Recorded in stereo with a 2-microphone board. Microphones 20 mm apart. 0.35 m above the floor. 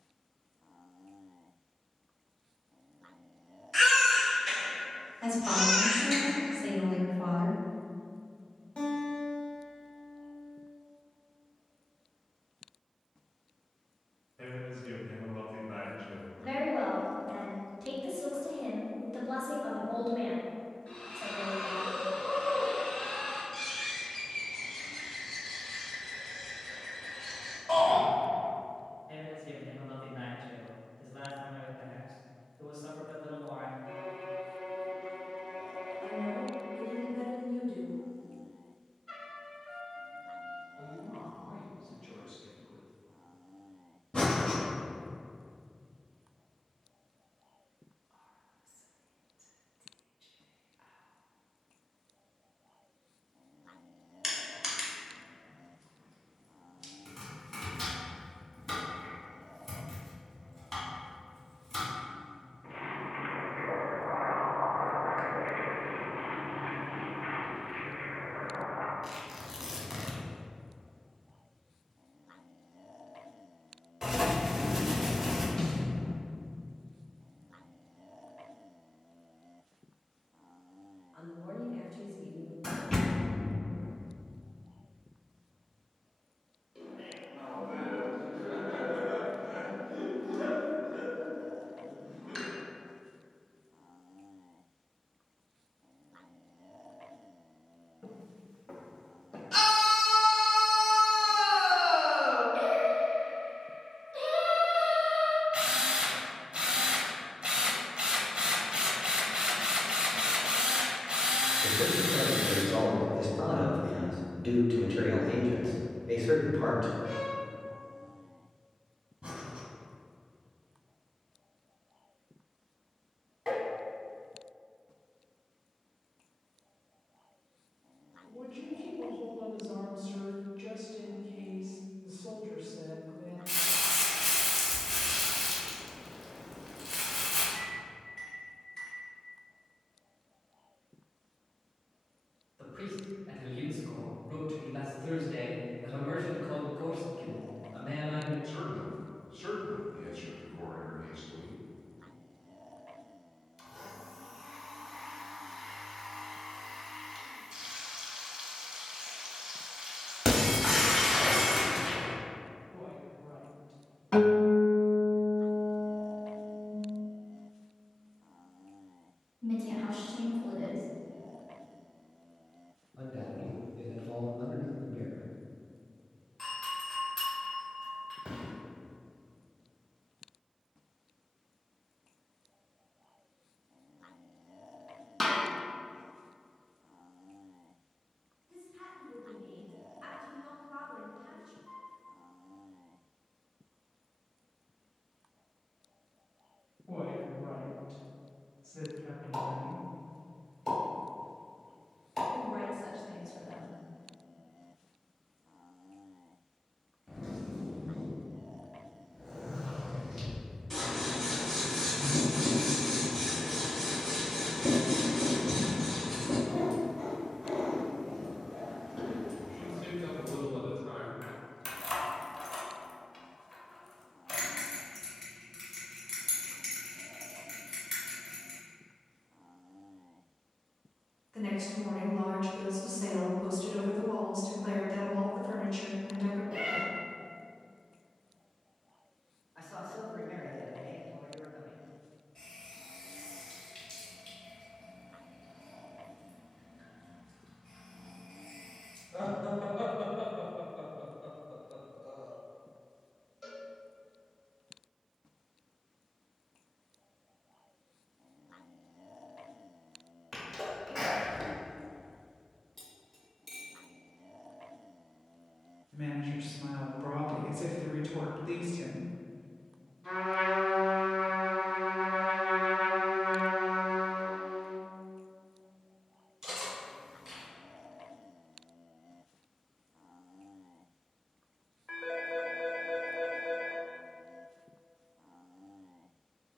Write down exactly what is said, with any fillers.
As follows, say the Lake Father. Heaven has given him a lovely mansion. Very well, then take this looks to him with the blessing of an old man, said the Lake Father. Heaven has given him a lovely mansion. His last on earth, perhaps, who will suffer but little more. The result is thought of as, due to material agents, a certain part. Would you keep a hold on his arm, sir, just in case the soldier said that... Thursday, that a merchant called Gorski, a man I knew. Certainly, certainly, answered the coroner hastily. Mitya, how shameful it is. Undoubtedly, it had fallen underneath the mirror. This patent will be made after no problem touch. Quite right, said Captain Penny. Who writes such things for them? The next morning, large bills of sale posted over the walls declared that all the furniture and decorations. I saw Silver and Mary the other day and told her you were coming. The manager smiled broadly as if the retort pleased him.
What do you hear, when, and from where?
3.7 s a baby crying: 10° left (ahead or behind), 1.3 m
5.2 s a woman speaking: 10° right (ahead or behind), 1.3 m
8.8 s a guitar: 65° left (ahead or behind), 0.7 m
14.4 s a man speaking: 40° left (ahead or behind), 1.3 m
16.4 s a woman speaking: centre (ahead or behind), 1.6 m
20.9 s a splash: 70° left (ahead or behind), 0.9 m
23.5 s a bird: 15° left (ahead or behind), 0.7 m
27.7 s a shout: 20° right (ahead or behind), 1.7 m
29.1 s a man speaking: 25° left (ahead or behind), 1.6 m
33.8 s a violin: 25° left (ahead or behind), 1.5 m
36.0 s a woman speaking: 30° right (ahead or behind), 1.0 m
39.1 s a trumpet: 5° right (ahead or behind), 0.8 m
40.8 s a woman speaking: 35° left (ahead or behind), 1.0 m
44.1 s breathing: 50° left (ahead or behind), 0.9 m
48.1 s whispering: 20° right (ahead or behind), 0.9 m
54.2 s crushing: 15° right (ahead or behind), 0.8 m
57.0 s chopping: 15° left (ahead or behind), 1.8 m
62.6 s boiling: 10° left (ahead or behind), 0.8 m
69.0 s tearing paper: 10° right (ahead or behind), 0.9 m
74.0 s writing: 20° right (ahead or behind), 0.6 m
75.6 s a snare drum: 45° left (ahead or behind), 0.9 m
81.1 s a woman speaking: 20° left (ahead or behind), 1.2 m
82.6 s a door slam: 20° left (ahead or behind), 1.7 m
86.8 s laughter: 10° right (ahead or behind), 1.4 m
92.3 s dishes clattering: 35° left (ahead or behind), 0.6 m
98.0 s footsteps: 65° left (ahead or behind), 1.6 m; by 99.4 s 45° left (ahead or behind), 0.9 m
99.5 s a scream: 20° left (ahead or behind), 0.8 m
102.5 s singing: 40° left (ahead or behind), 1.0 m
105.5 s a drill: 65° right (ahead or behind), 0.6 m
111.6 s a man speaking: 10° right (ahead or behind), 0.8 m
117.0 s a violin: 15° right (ahead or behind), 1.4 m
119.2 s breathing: 65° right (ahead or behind), 0.7 m
123.5 s tapping: 20° right (ahead or behind), 1.2 m
128.2 s a woman speaking: 10° right (ahead or behind), 0.9 m
133.5 s crumpling: 5° left (ahead or behind), 0.6 m
137.6 s a microwave: 30° left (ahead or behind), 1.0 m
142.6 s a man speaking: 30° left (ahead or behind), 1.6 m
148.4 s a man speaking: 5° right (ahead or behind), 1.1 m
153.6 s a blender: 15° right (ahead or behind), 0.7 m
157.5 s frying: 50° right (ahead or behind), 0.5 m
160.2 s breaking glass: 10° right (ahead or behind), 0.9 m
162.7 s a woman speaking: 5° left (ahead or behind), 1.3 m
164.1 s a guitar: 65° left (ahead or behind), 0.7 m
169.4 s a woman speaking: 10° right (ahead or behind), 1.8 m
173.0 s a man speaking: 25° right (ahead or behind), 1.0 m
176.4 s a doorbell: 10° left (ahead or behind), 1.6 m
178.2 s a thud: 60° right (ahead or behind), 0.6 m
185.2 s a snare drum: 15° left (ahead or behind), 0.7 m
188.5 s a woman speaking: 35° right (ahead or behind), 1.2 m
191.7 s a flute: 5° right (ahead or behind), 2.0 m
196.9 s a woman speaking: 45° left (ahead or behind), 2.0 m
199.3 s a pop: 25° left (ahead or behind), 1.9 m
202.3 s a woman speaking: 20° right (ahead or behind), 1.2 m
207.1 s a zipper: 10° right (ahead or behind), 1.4 m
210.7 s scissors: 15° left (ahead or behind), 1.9 m
216.5 s a cat meowing: 20° right (ahead or behind), 1.7 m
219.5 s a man speaking: 5° right (ahead or behind), 1.1 m
221.2 s keys jangling: 15° left (ahead or behind), 0.6 m
224.3 s a bell: 10° left (ahead or behind), 1.6 m
231.3 s a woman speaking: 20° left (ahead or behind), 1.1 m
236.5 s a cat meowing: 50° right (ahead or behind), 0.7 m
239.6 s a man speaking: 15° left (ahead or behind), 1.1 m
242.3 s a running tap: 35° left (ahead or behind), 0.9 m
249.1 s laughter: 5° left (ahead or behind), 1.9 m
253.4 s a cowbell: 5° right (ahead or behind), 0.9 m
260.3 s a sneeze: centre (ahead or behind), 0.9 m
262.8 s cutlery clinking: 5° left (ahead or behind), 0.6 m
265.9 s a woman speaking: centre (ahead or behind), 0.8 m
270.0 s a trumpet: 5° left (ahead or behind), 1.9 m
276.4 s cutlery clinking: 30° right (ahead or behind), 1.9 m
281.9 s a phone ringing: 10° right (ahead or behind), 0.7 m